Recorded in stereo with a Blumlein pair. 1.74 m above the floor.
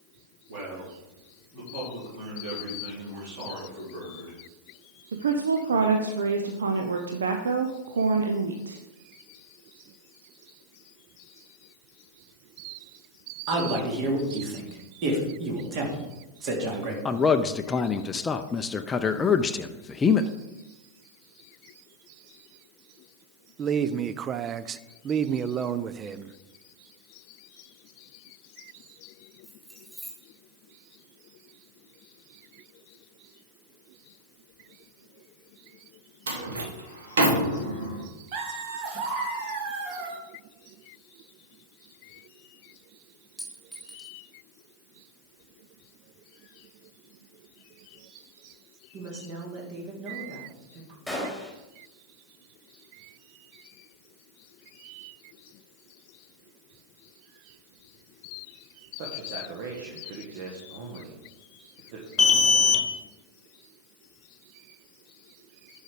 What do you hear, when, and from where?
0.5 s a man speaking: 50° right, 4 m
5.1 s a woman speaking: 65° right, 0.7 m
13.5 s a man speaking: 40° right, 2.5 m
17.1 s a man speaking: 15° left, 0.6 m
23.6 s a man speaking: 25° right, 0.5 m
29.4 s keys jangling: 10° right, 3 m
36.3 s a door slam: 65° right, 2 m
38.3 s laughter: 45° right, 2.0 m
43.4 s a clink: 20° right, 3 m
48.9 s a woman speaking: 45° right, 2.5 m
51.1 s a gunshot: straight ahead, 2.5 m
59.0 s a man speaking: 50° right, 1.6 m
62.2 s an alarm: 25° left, 1.4 m